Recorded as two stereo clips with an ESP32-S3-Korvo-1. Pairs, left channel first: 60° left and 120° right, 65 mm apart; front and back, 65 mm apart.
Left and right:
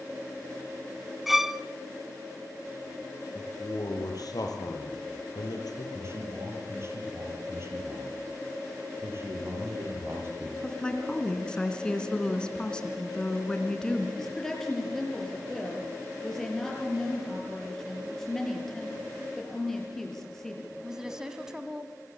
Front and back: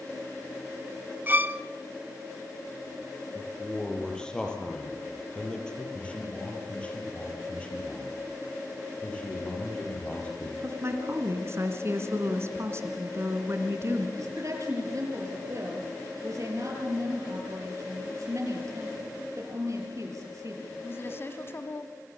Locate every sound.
1.3 s a violin: 155° left, 0.6 m
3.4 s a man speaking: 75° left, 5.5 m
5.9 s a man speaking: 75° right, 7 m
10.6 s a woman speaking: 135° left, 3 m
14.2 s a woman speaking: 140° left, 6.5 m
20.8 s a woman speaking: 45° right, 1.8 m